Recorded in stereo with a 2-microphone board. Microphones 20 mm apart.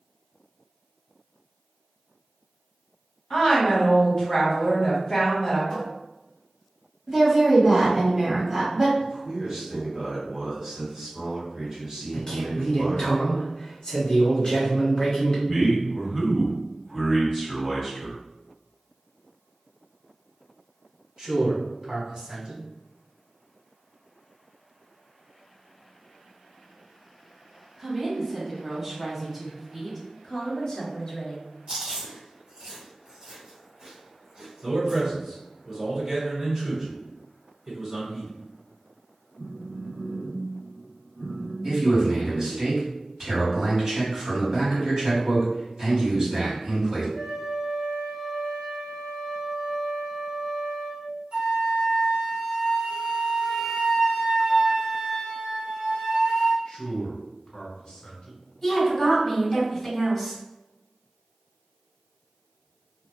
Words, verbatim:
I'm an old traveler and have found that. They're very bad in America, but The weirdest thing about it was that the smaller creatures I seemed to can't make read it, fun. Tom, said the old gentleman breaking to... Me or who? queried Sir Leicester. Sure, Park assented. Come in, said Desroches, rising to her feet. Call him when supper is ready. Though her presence was altogether an intrusion, it was unheeded. If you have made a mistake, tear a blank check from the back of your checkbook and use that in place. Sure, Park assented. He had forgot me and everything else.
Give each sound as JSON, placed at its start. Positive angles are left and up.
{"t": 3.3, "sound": "a woman speaking", "side_deg": 40, "distance_m": 1.8}
{"t": 5.7, "sound": "a cupboard door", "side_deg": 30, "distance_m": 1.8}
{"t": 7.1, "sound": "a woman speaking", "side_deg": -20, "distance_m": 1.0}
{"t": 9.0, "sound": "a man speaking", "side_deg": -25, "distance_m": 1.5}
{"t": 12.1, "sound": "a man speaking", "side_deg": 45, "distance_m": 1.6}
{"t": 15.5, "sound": "a man speaking", "side_deg": -15, "distance_m": 1.0}
{"t": 21.2, "sound": "a man speaking", "side_deg": -45, "distance_m": 1.4}
{"t": 27.8, "sound": "a woman speaking", "side_deg": -15, "distance_m": 1.1}
{"t": 30.2, "sound": "a woman speaking", "side_deg": 30, "distance_m": 1.3}
{"t": 31.7, "sound": "chewing", "side_deg": -45, "distance_m": 1.7}
{"t": 34.6, "sound": "a man speaking", "side_deg": -25, "distance_m": 1.2}
{"t": 39.4, "sound": "a phone buzzing", "side_deg": -45, "distance_m": 1.2}
{"t": 41.6, "sound": "a man speaking", "side_deg": -35, "distance_m": 1.5}
{"t": 47.1, "sound": "a flute", "side_deg": -10, "distance_m": 1.0}
{"t": 51.3, "sound": "a flute", "side_deg": -60, "distance_m": 1.1}
{"t": 56.6, "sound": "a man speaking", "side_deg": 45, "distance_m": 1.4}
{"t": 58.6, "sound": "a woman speaking", "side_deg": 20, "distance_m": 2.0}